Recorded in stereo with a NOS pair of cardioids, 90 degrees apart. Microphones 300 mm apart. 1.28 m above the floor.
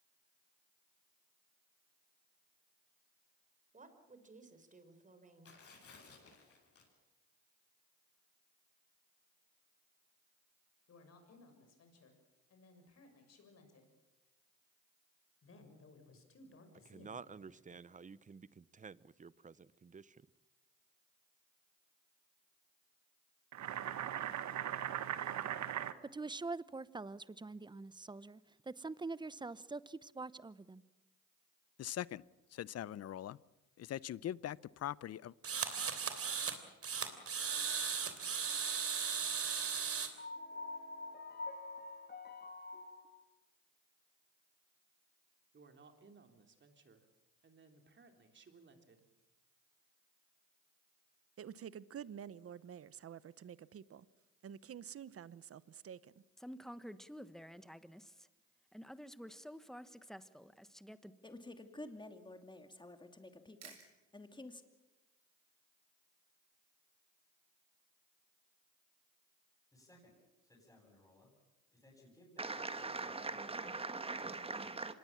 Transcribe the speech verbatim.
What would Jesus do with Lorraine? You are not in on this venture. And then apparently she relented. Then, though it was too dark to see, I cannot understand how you can be content with your present condition. But to assure the poor fellows, rejoined the honest soldier, that something of yourself still keeps watch over them. The second, said Savonarola, is that you give back the property of... You are not in on this venture. And then apparently she relented. It would take a good many Lord Mayors, however, to make a people, and the king soon found himself mistaken. Some conquered two of their antagonists, and others were so far successful as to get the... It would take a good many Lord Mayors, however, to make a people, and the king's... The second, said Savonarola, is that you give back...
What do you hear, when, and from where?
3.7 s a woman speaking: 25° right, 4.5 m
5.5 s tearing paper: 50° left, 10 m
10.9 s a woman speaking: 55° left, 7 m
15.4 s a man speaking: 45° left, 5.5 m
16.8 s a man speaking: 25° right, 0.8 m
23.5 s boiling: 65° right, 1.4 m
26.0 s a woman speaking: 15° right, 0.8 m
31.8 s a man speaking: 55° left, 0.6 m
35.4 s a drill: 50° right, 3 m
40.2 s a piano: 30° left, 2.5 m
45.5 s a woman speaking: 35° right, 3.5 m
51.4 s a woman speaking: 50° right, 1.0 m
56.4 s a woman speaking: straight ahead, 1.4 m
61.2 s a woman speaking: 15° left, 3 m
63.6 s chewing: 60° right, 7 m
69.7 s a man speaking: 10° left, 9.5 m
72.4 s a clap: 20° right, 1.4 m